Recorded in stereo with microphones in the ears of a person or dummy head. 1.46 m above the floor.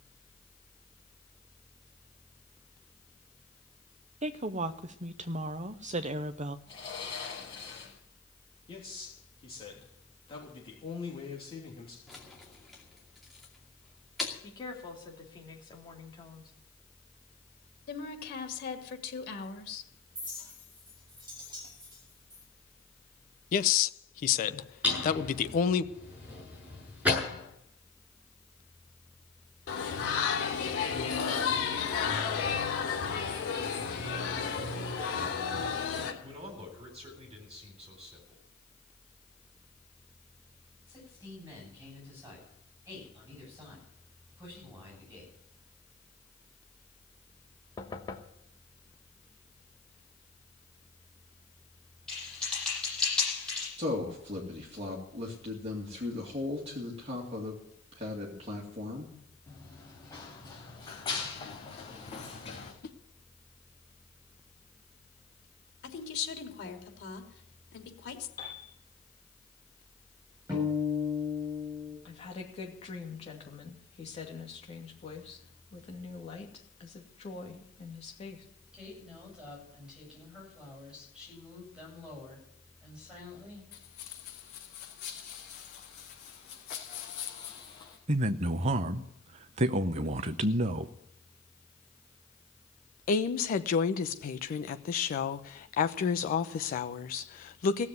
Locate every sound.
4.2 s a woman speaking: 40° right (ahead or behind), 0.7 m
6.7 s a sliding door: 25° left (ahead or behind), 9 m
8.7 s a man speaking: 35° left (ahead or behind), 3 m
12.1 s keys jangling: 5° left (ahead or behind), 2.5 m
14.4 s a woman speaking: 30° left (ahead or behind), 3 m
17.9 s a woman speaking: 60° left (ahead or behind), 2.5 m
20.1 s a clink: 25° right (ahead or behind), 2 m
23.5 s a man speaking: 45° left (ahead or behind), 0.9 m
24.8 s a drawer: 5° right (ahead or behind), 9 m
29.7 s singing: 75° left (ahead or behind), 3 m
36.2 s a man speaking: 30° right (ahead or behind), 4 m
40.9 s a man speaking: 10° right (ahead or behind), 9.5 m
47.8 s knocking: 25° left (ahead or behind), 1.2 m
52.1 s typing on a keyboard: 5° left (ahead or behind), 9.5 m
53.8 s a man speaking: 35° right (ahead or behind), 2 m
59.5 s running footsteps: 15° left (ahead or behind), 5.5 m; by 62.7 s 45° left (ahead or behind), 4 m
62.8 s a whoosh: 55° left (ahead or behind), 1.0 m
65.8 s a woman speaking: 70° left (ahead or behind), 3 m
68.4 s a piano: 25° left (ahead or behind), 8 m
70.5 s a guitar: 15° right (ahead or behind), 10 m
72.0 s a woman speaking: 40° left (ahead or behind), 2.5 m
78.7 s a woman speaking: centre (ahead or behind), 9 m
83.7 s footsteps: 70° left (ahead or behind), 5.5 m; by 88.0 s 25° left (ahead or behind), 2.5 m
88.1 s a man speaking: 40° right (ahead or behind), 0.7 m
93.1 s a woman speaking: 55° left (ahead or behind), 0.9 m